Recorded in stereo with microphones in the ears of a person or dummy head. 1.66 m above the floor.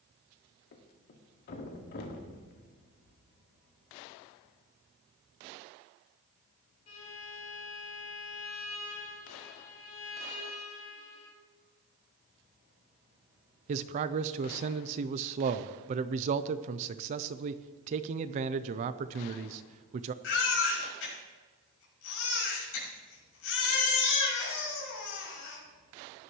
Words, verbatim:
His progress to ascendancy was slow, but it resulted from successively taking advantage of opportunities which are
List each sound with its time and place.
0.7 s a thud: 45° left (ahead or behind), 1.7 m
6.9 s a violin: 35° left (ahead or behind), 3 m
13.7 s a man speaking: 40° right (ahead or behind), 0.6 m
20.2 s a baby crying: 75° left (ahead or behind), 6.5 m